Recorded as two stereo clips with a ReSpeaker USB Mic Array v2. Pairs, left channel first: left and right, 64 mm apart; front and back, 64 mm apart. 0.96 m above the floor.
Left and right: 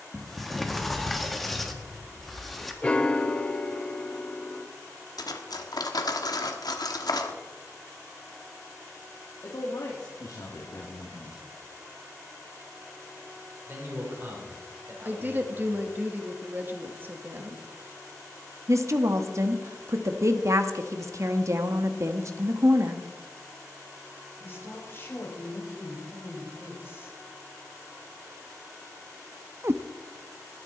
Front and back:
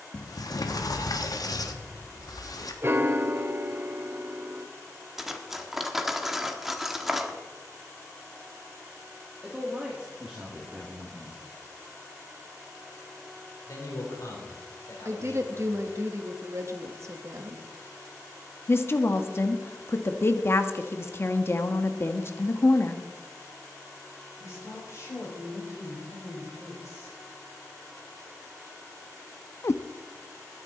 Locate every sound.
0.1 s a sliding door: 5° left, 1.5 m
2.8 s a piano: 155° left, 0.8 m
5.2 s cutlery clinking: 95° left, 1.3 m
9.4 s a man speaking: 100° left, 2 m
13.7 s a man speaking: 35° right, 3.5 m
15.1 s a woman speaking: 145° right, 1.5 m
18.7 s a woman speaking: 50° right, 1.1 m
24.4 s a woman speaking: 40° left, 5.5 m
29.6 s a cat meowing: 40° right, 0.5 m